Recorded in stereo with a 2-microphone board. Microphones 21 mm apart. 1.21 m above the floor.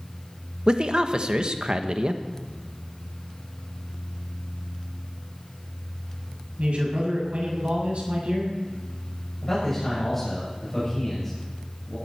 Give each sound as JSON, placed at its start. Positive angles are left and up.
{"t": 0.7, "sound": "a man speaking", "side_deg": -45, "distance_m": 1.2}
{"t": 6.6, "sound": "a man speaking", "side_deg": -80, "distance_m": 7.0}
{"t": 9.4, "sound": "a man speaking", "side_deg": 20, "distance_m": 7.0}